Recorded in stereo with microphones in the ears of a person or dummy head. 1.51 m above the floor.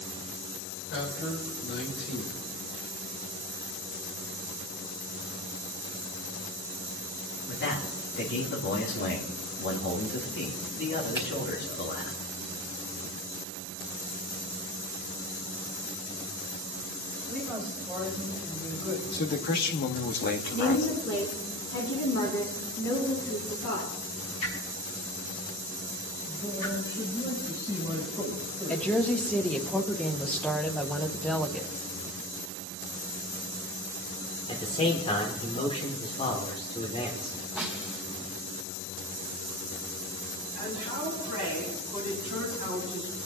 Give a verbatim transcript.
Chapter nineteen. With that, they gave the boy a swing, one holding to the feet, the other the shoulders of the lad. We must pardon and do good. So the Christian woman was late to rest. The place had given Margaret no little food for thought. At Jersey City, a poker game was started by one of the delegates. At the same time, he motioned his followers to advance. And how, pray, could it turn out to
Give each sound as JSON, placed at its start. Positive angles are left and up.
{"t": 0.9, "sound": "a man speaking", "side_deg": 60, "distance_m": 5.5}
{"t": 7.5, "sound": "a man speaking", "side_deg": 55, "distance_m": 2.0}
{"t": 11.2, "sound": "a finger snap", "side_deg": -15, "distance_m": 1.5}
{"t": 17.3, "sound": "a man speaking", "side_deg": 0, "distance_m": 3.5}
{"t": 19.1, "sound": "a man speaking", "side_deg": 50, "distance_m": 1.0}
{"t": 20.5, "sound": "a woman speaking", "side_deg": 75, "distance_m": 8.5}
{"t": 24.4, "sound": "a whoosh", "side_deg": 85, "distance_m": 4.0}
{"t": 26.2, "sound": "a man speaking", "side_deg": 20, "distance_m": 4.5}
{"t": 28.7, "sound": "a woman speaking", "side_deg": 5, "distance_m": 1.0}
{"t": 34.5, "sound": "a man speaking", "side_deg": 25, "distance_m": 1.4}
{"t": 37.6, "sound": "a snare drum", "side_deg": -10, "distance_m": 1.9}
{"t": 40.5, "sound": "a man speaking", "side_deg": 30, "distance_m": 8.5}